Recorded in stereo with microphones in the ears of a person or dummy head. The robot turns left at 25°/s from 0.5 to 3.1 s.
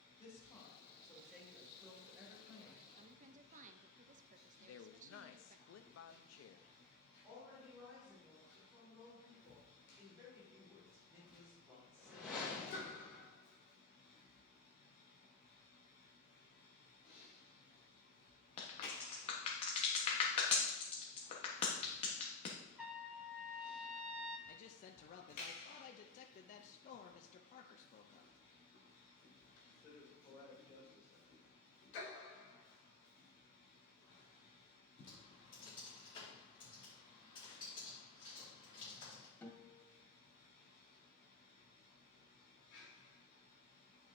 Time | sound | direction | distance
0.2 | a woman speaking | 30° left | 2.5 m
3.0 | a woman speaking | 40° right (ahead or behind) | 0.6 m
4.6 | a man speaking | 70° left (ahead or behind) | 0.6 m
7.2 | a woman speaking | 20° right (ahead or behind) | 3 m
10.0 | a man speaking | 20° right (ahead or behind) | 3 m
12.0 | a whoosh | 5° right (ahead or behind) | 1.4 m
18.6 | a crack | 30° left (ahead or behind) | 1.2 m
22.8 | a trumpet | 5° right (ahead or behind) | 1.4 m
24.5 | a man speaking | 50° left (ahead or behind) | 0.6 m
29.5 | a man speaking | 20° left (ahead or behind) | 2.5 m
35.1 | typing on a keyboard | 20° left (ahead or behind) | 3 m
39.4 | a guitar | 15° left (ahead or behind) | 1.7 m